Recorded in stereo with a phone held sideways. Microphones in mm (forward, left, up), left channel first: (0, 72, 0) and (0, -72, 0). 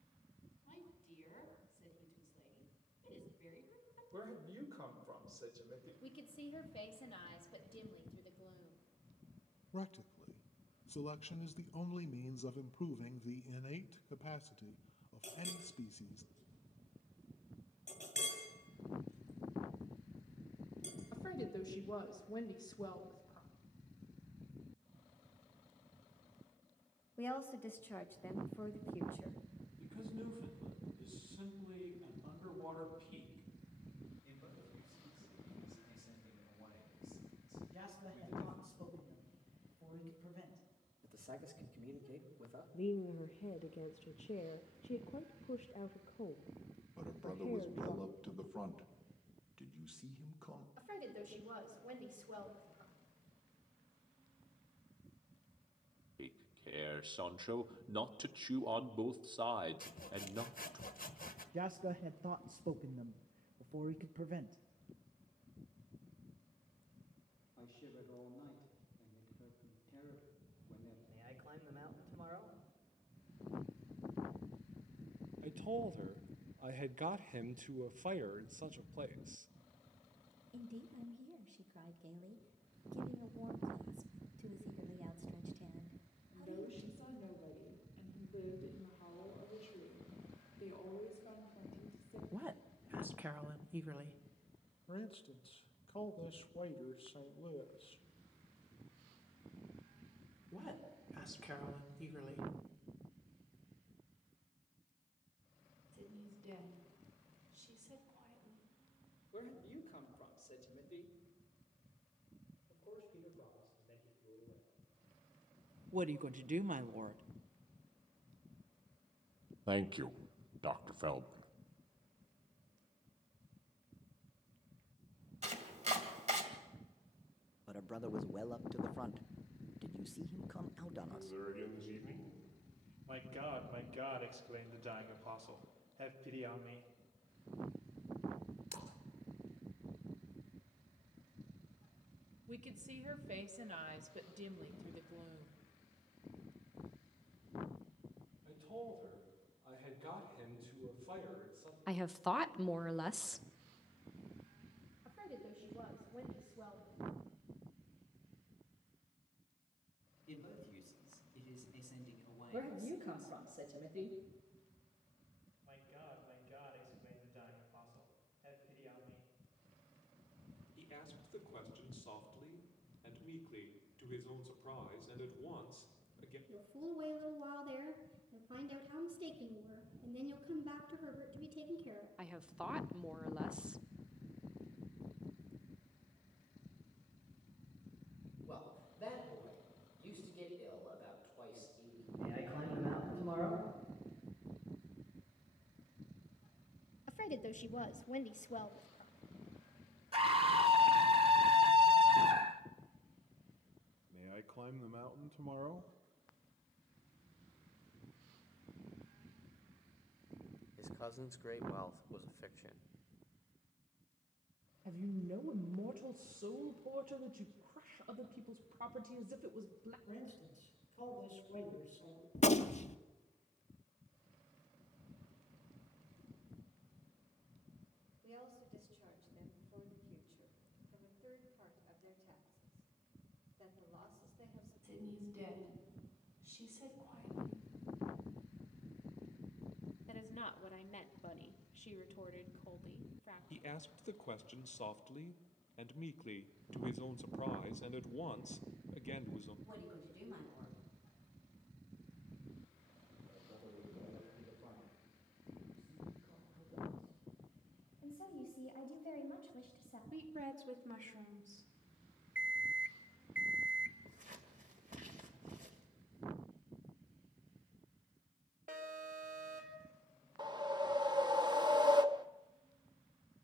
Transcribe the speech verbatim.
My dear, said he to his lady, it is very refreshing. Where have you come from, said Jamaica? We could see her face and eyes, but dimly through the gloom. Practically, selection is the only means of improving the innate capacity of any species. Affrighted though she was, Wendy swelled with pride. We also discharge them for the future. Because Newfoundland is simply an underwater peak. In but a few species, descending in Hawaii seas. Jasper had not spoken to me, for we could prevent it. But the Sagas can communicate with us. Leaning her head against her chair, she had quite pushed out her coat. But her brother was well up to the front. Did you see him come? Affrighted though she was, Wendy swelled with pride. Take care, Sancho, not to chew on both sides, and not to... Jasper had not spoken them before he could prevent. I shivered all night, and it hurt me terribly whenever... May I climb the mountain tomorrow? I told her I had got him to a fire in such a place. Indeed, I'm here, she cried gaily, giving a warm clasp to his eagerly outstretched hand. Though she saw nobody, and he lived in the hollow of a tree, they always found plenty to say. What? Asked Carolyn eagerly. For instance, call this waiter Saint Louis. What? Asked Carolyn eagerly. Sydney's dead, she said quietly. Where have you come from, said Timothy. Of course, Peter promised, and then he flew away. What are you going to do, my lord? Thank you, Doctor Feldman. But our brother was well up to the front. Did you see him come out on us? There again this evening? My God, my God, exclaimed the dying apostle. Have pity on me. We could see her face and eyes, but dimly through the gloom. I told her I had got him to a fire at some... I have thought, more or less. Affrighted though she was, Wendy swelled. In both uses, it is ascending away. Where have you come from, said Timothy. My God, my God, exclaimed the dying apostle. Have pity on me. He asked the question softly and meekly, to his own surprise, and at once, again... You'll fool away a little while there, and find out how mistaken you were, and then you'll come back to Herbert to be taken care of. I have thought, more or less. Well, that boy used to get ill about twice a week. May I climb the mountain tomorrow? Affrighted though she was, Wendy swelled with pride. May I climb the mountain tomorrow? His cousin's great wealth was a fiction. Have you no immortal soul, Porter, that you crush other people's property as if it was black? For instance, call this waiter soul. We also discharge them for the future from a third part of their taxes, that the losses they have... Sydney is dead, she said quietly. That is not what I meant, Bunny, she retorted coldly. He asked the question softly and meekly, to his own surprise, and at once, again to his own... What are you going to do, my lord? And so, you see, I do very much wish to sell wheatbreads with mushrooms.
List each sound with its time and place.
0.6 s a woman speaking: 55° left (ahead or behind), 5.5 m
4.1 s a woman speaking: 25° right (ahead or behind), 4.5 m
6.0 s a woman speaking: 40° left (ahead or behind), 2.5 m
9.7 s a man speaking: 50° left (ahead or behind), 0.6 m
15.2 s a clink: 60° left (ahead or behind), 7 m
21.1 s a woman speaking: 30° left (ahead or behind), 1.8 m
27.2 s a woman speaking: 15° left (ahead or behind), 1.5 m
29.8 s a man speaking: 35° right (ahead or behind), 8 m
34.2 s a man speaking: 25° left (ahead or behind), 9 m
37.7 s a man speaking: 50° right (ahead or behind), 8.5 m
41.0 s a man speaking: 85° right, 4.5 m
42.7 s a woman speaking: 50° left (ahead or behind), 0.7 m
47.0 s a man speaking: 5° right (ahead or behind), 2 m
50.8 s a woman speaking: 65° right (ahead or behind), 5 m
56.2 s a man speaking: 35° right (ahead or behind), 0.9 m
59.8 s sawing: 85° left, 1.2 m
61.5 s a man speaking: 70° right (ahead or behind), 0.5 m
67.6 s a man speaking: 30° left (ahead or behind), 3.5 m
71.1 s a man speaking: 65° right (ahead or behind), 4 m
75.4 s a man speaking: 65° right (ahead or behind), 0.6 m
80.5 s a woman speaking: 55° right (ahead or behind), 2.5 m
86.3 s a woman speaking: 50° left (ahead or behind), 3.5 m
92.3 s a woman speaking: 15° right (ahead or behind), 1.1 m
94.9 s a man speaking: 40° left (ahead or behind), 1.3 m
100.5 s a woman speaking: 5° left (ahead or behind), 4 m
105.9 s a woman speaking: 55° right (ahead or behind), 6 m
109.3 s a woman speaking: 50° left (ahead or behind), 3 m
112.7 s a man speaking: 45° left (ahead or behind), 5 m
115.9 s a woman speaking: 60° right (ahead or behind), 0.7 m
119.7 s a man speaking: 35° right (ahead or behind), 0.6 m
125.4 s chopping: 50° right (ahead or behind), 2.5 m
127.7 s a man speaking: centre (ahead or behind), 0.6 m
131.0 s a man speaking: 5° left (ahead or behind), 6.5 m
133.1 s a man speaking: 50° right (ahead or behind), 3 m
138.7 s a splash: 65° left (ahead or behind), 3 m
142.5 s a woman speaking: 55° right (ahead or behind), 1.6 m
148.4 s a man speaking: 40° right (ahead or behind), 6.5 m
151.9 s a woman speaking: centre (ahead or behind), 0.9 m
155.1 s a woman speaking: 10° right (ahead or behind), 3 m
160.3 s a man speaking: 60° left (ahead or behind), 4 m
162.5 s a woman speaking: 60° right (ahead or behind), 3 m
165.6 s a man speaking: 60° right (ahead or behind), 7 m
170.8 s a man speaking: 45° left (ahead or behind), 4 m
176.5 s a woman speaking: 40° right (ahead or behind), 3.5 m
182.2 s a woman speaking: 10° right (ahead or behind), 0.7 m
188.5 s a man speaking: 10° left (ahead or behind), 6.5 m
192.2 s a man speaking: 15° right (ahead or behind), 7 m
197.1 s a woman speaking: 60° left (ahead or behind), 0.9 m
200.1 s a scream: 40° right (ahead or behind), 1.3 m
204.1 s a man speaking: 50° right (ahead or behind), 1.0 m
210.8 s a man speaking: 20° left (ahead or behind), 0.8 m
214.8 s a woman speaking: 75° right (ahead or behind), 1.3 m
220.1 s a man speaking: 55° left (ahead or behind), 7 m
222.3 s a gunshot: 55° left (ahead or behind), 0.9 m
228.2 s a woman speaking: 45° right (ahead or behind), 4.5 m
234.8 s a woman speaking: 20° right (ahead or behind), 8.5 m
240.1 s a woman speaking: 55° left (ahead or behind), 1.3 m
243.5 s a man speaking: 55° left (ahead or behind), 0.7 m
249.7 s a woman speaking: 20° right (ahead or behind), 8 m
253.2 s a man speaking: 30° right (ahead or behind), 5.5 m
258.0 s a woman speaking: 65° left (ahead or behind), 2.5 m
260.1 s a woman speaking: 60° right (ahead or behind), 3 m
262.4 s an alarm clock: 10° right (ahead or behind), 0.8 m
264.1 s scissors: 65° right (ahead or behind), 2.5 m
268.7 s an alarm: 70° right (ahead or behind), 4 m
270.4 s a whoosh: 30° right (ahead or behind), 0.7 m